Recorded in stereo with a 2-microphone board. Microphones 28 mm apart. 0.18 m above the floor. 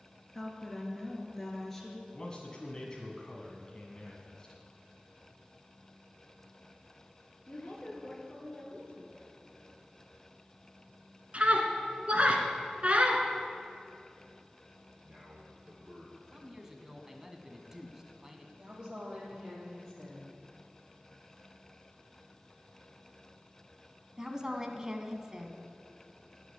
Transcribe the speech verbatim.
How could I know that I should? Once the true nature of color became manifest. You have your portfolio with you. Ah! What? Ah! Now the bird. Some years ago, I might have been induced to find it. That was all Aunt Candy could say. That was all Aunt Candy had said.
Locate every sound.
0.3 s a woman speaking: 5° left (ahead or behind), 3 m
2.1 s a man speaking: 25° left (ahead or behind), 1.6 m
7.5 s a woman speaking: 35° left (ahead or behind), 3 m
11.3 s a scream: 45° right (ahead or behind), 2 m
15.0 s a man speaking: 40° right (ahead or behind), 5.5 m
16.3 s a man speaking: 20° right (ahead or behind), 1.5 m
18.6 s a woman speaking: 35° right (ahead or behind), 6 m
24.2 s a woman speaking: 25° right (ahead or behind), 1.4 m